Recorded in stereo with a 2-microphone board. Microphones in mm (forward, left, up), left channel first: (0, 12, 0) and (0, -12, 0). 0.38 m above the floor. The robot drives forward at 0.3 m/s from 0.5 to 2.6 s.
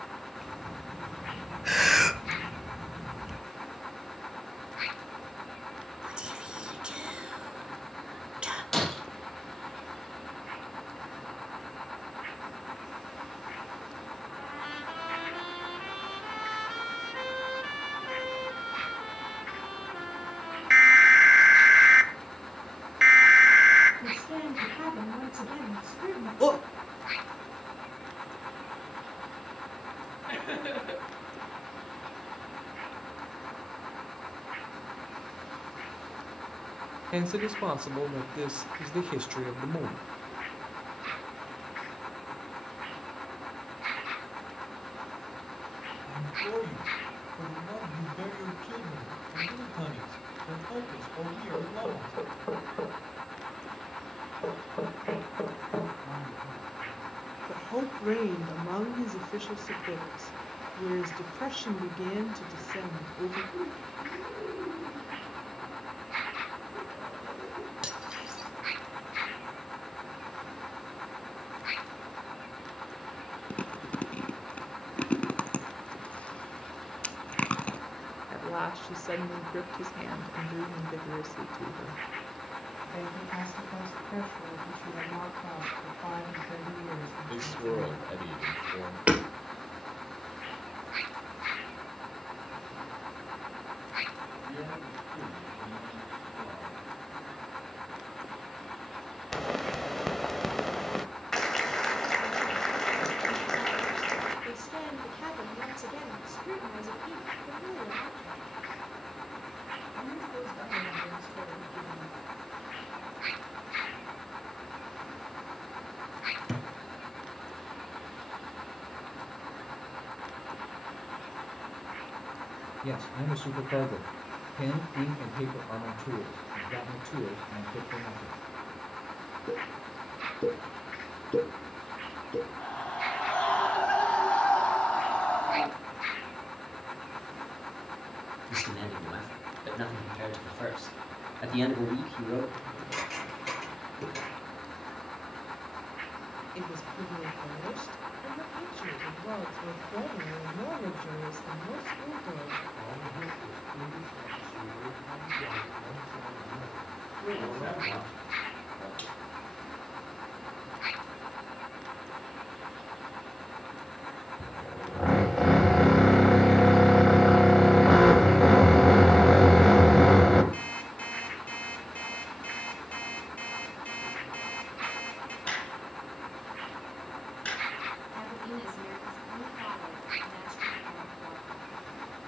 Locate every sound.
0.4 s breathing: 5° right (ahead or behind), 1.2 m; by 3.4 s 10° right (ahead or behind), 0.6 m
6.0 s whispering: 35° right (ahead or behind), 1.5 m
8.7 s breaking glass: 15° left (ahead or behind), 2.5 m
14.4 s a trumpet: centre (ahead or behind), 3 m
20.7 s an alarm: 15° right (ahead or behind), 1.1 m
24.0 s a woman speaking: 50° right (ahead or behind), 4 m
26.4 s a shout: 25° left (ahead or behind), 0.8 m
30.3 s laughter: 50° left (ahead or behind), 3 m
37.1 s a man speaking: 40° right (ahead or behind), 1.0 m
46.1 s a man speaking: 25° left (ahead or behind), 1.8 m
51.5 s knocking: 55° left (ahead or behind), 1.9 m
56.0 s a man speaking: 65° left (ahead or behind), 2 m
57.5 s a woman speaking: 20° left (ahead or behind), 0.9 m
63.5 s laughter: 55° right (ahead or behind), 3.5 m
67.8 s cutlery clinking: 25° right (ahead or behind), 1.4 m
73.5 s chewing: 55° left (ahead or behind), 0.6 m
78.3 s a woman speaking: 20° left (ahead or behind), 0.8 m
82.8 s a woman speaking: 65° left (ahead or behind), 2.5 m
87.3 s a man speaking: 10° left (ahead or behind), 1.1 m
89.1 s hammering: 60° right (ahead or behind), 2.5 m
94.4 s a man speaking: 30° right (ahead or behind), 2.5 m
99.3 s a pop: 5° left (ahead or behind), 0.9 m
101.3 s a clap: 15° left (ahead or behind), 1.6 m
104.5 s a woman speaking: 15° left (ahead or behind), 1.4 m
110.0 s a woman speaking: 15° right (ahead or behind), 3 m
116.5 s a thud: centre (ahead or behind), 1.7 m
122.8 s a man speaking: 25° left (ahead or behind), 1.1 m
129.5 s a pop: 65° left (ahead or behind), 3.5 m
132.6 s a scream: 50° left (ahead or behind), 2.5 m
138.5 s a man speaking: 15° left (ahead or behind), 2.5 m
142.6 s dishes clattering: centre (ahead or behind), 4 m
146.6 s a woman speaking: 45° left (ahead or behind), 1.5 m
152.8 s a man speaking: 45° right (ahead or behind), 4 m
157.2 s a man speaking: 55° left (ahead or behind), 3.5 m
159.0 s a snare drum: 65° left (ahead or behind), 3.5 m
164.4 s a drill: 15° left (ahead or behind), 1.4 m
170.5 s an alarm clock: 70° left (ahead or behind), 3.5 m
175.5 s a crack: 55° left (ahead or behind), 4.5 m
178.2 s a woman speaking: 30° right (ahead or behind), 3 m